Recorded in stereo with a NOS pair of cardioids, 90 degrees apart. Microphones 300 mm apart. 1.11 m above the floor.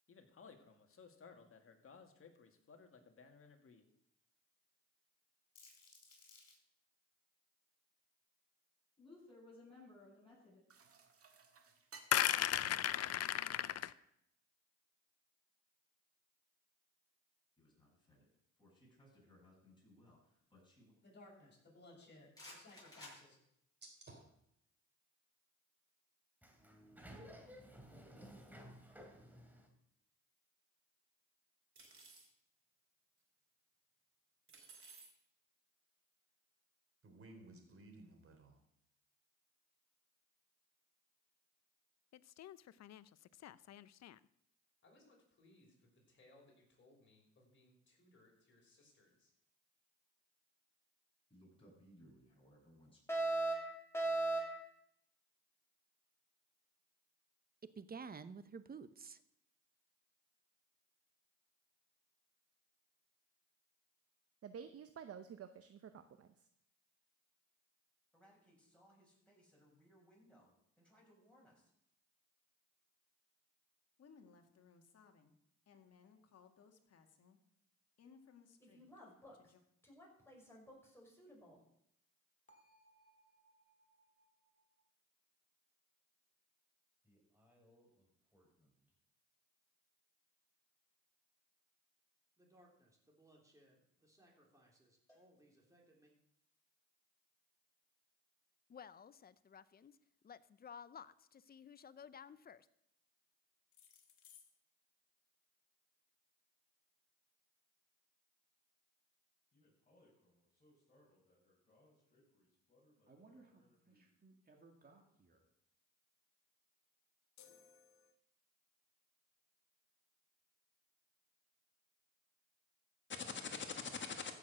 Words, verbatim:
Even Polychrome was so startled that her gauze draperies fluttered like a banner in a breeze. Luther was a member of the Methodists. He was not offended, for she trusted her husband too well, but she... The darkness, the bloodshed, the sacrifices. The wing was bleeding a little. It stands for financial success, I understand. I was much pleased with the tale that you told me of being tutored to your sisters. He looked up eagerly, however, once... It began with her boots. The bait used by those who go fishing for compliments. Eradicate saw his face at a rear window and tried to warn us. Women left the room sobbing, and men called those passing in from the street. If you love books, to, to what place are books so suitable? The Isle of Portland. The darkness, the bloodshed, the sacrifices, all these affected me. Well, said the ruffians, let's draw lots to see who shall go down first. Even Polychrome was so startled that her gauze draperies fluttered like... I wonder how fresh fruit ever got here.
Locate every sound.
0.1 s a man speaking: 45° left, 2 m
5.5 s crumpling: 55° left, 4.5 m
9.0 s a woman speaking: 15° left, 8.5 m
10.7 s dishes clattering: 50° right, 1.9 m
12.1 s a rattle: 55° left, 0.5 m
17.6 s a man speaking: 15° left, 9.5 m
21.0 s a man speaking: 35° left, 7.5 m
22.4 s a rattle: 10° left, 7.5 m
23.8 s a gunshot: 35° right, 3.5 m
26.4 s a sliding door: 5° right, 2.5 m
31.8 s cutlery clinking: 45° right, 4 m
37.0 s a man speaking: 45° right, 3.5 m
42.1 s a woman speaking: 60° left, 0.6 m
44.8 s a man speaking: 40° left, 5.5 m
51.3 s a man speaking: 15° left, 8 m
53.1 s a fire alarm: 10° left, 4.5 m
57.6 s a woman speaking: 30° right, 0.9 m
64.4 s a woman speaking: 50° right, 0.8 m
68.1 s a man speaking: 5° left, 6.5 m
74.0 s a woman speaking: 55° left, 2 m
78.6 s a woman speaking: 10° left, 5.5 m
82.5 s a bell: 25° left, 2.5 m
87.0 s a man speaking: 5° right, 6.5 m
92.4 s a man speaking: 10° right, 3.5 m
95.1 s a cowbell: 10° left, 9 m
98.7 s a woman speaking: 30° left, 0.5 m
103.7 s keys jangling: 70° left, 1.7 m
109.5 s a man speaking: 25° left, 6 m
113.1 s a man speaking: 30° right, 2.5 m
117.4 s a chime: 65° left, 1.3 m
123.1 s typing on a keyboard: 40° left, 1.5 m